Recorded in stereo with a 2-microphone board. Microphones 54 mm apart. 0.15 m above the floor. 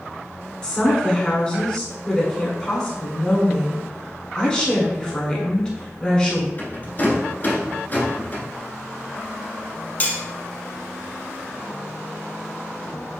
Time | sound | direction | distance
0.6 | a woman speaking | 15° left (ahead or behind) | 1.3 m
6.6 | a rattle | 35° left (ahead or behind) | 1.1 m
10.0 | cutlery clinking | 30° left (ahead or behind) | 0.9 m